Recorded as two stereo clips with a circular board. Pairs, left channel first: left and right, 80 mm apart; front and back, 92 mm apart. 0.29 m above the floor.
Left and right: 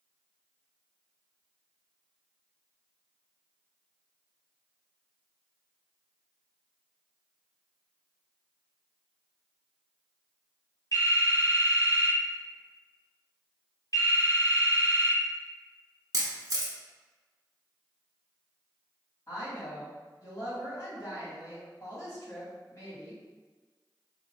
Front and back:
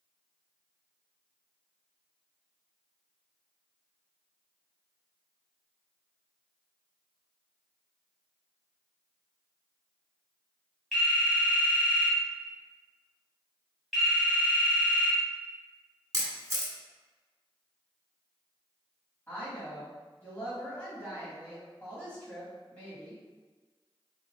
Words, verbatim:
I know. You'll love her undyingly. All this trip, maybe.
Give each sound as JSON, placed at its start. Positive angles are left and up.
{"t": 10.9, "sound": "a phone ringing", "azimuth_deg": 90, "distance_m": 1.5}
{"t": 16.1, "sound": "a camera shutter", "azimuth_deg": -125, "distance_m": 0.9}
{"t": 19.3, "sound": "a woman speaking", "azimuth_deg": 65, "distance_m": 1.9}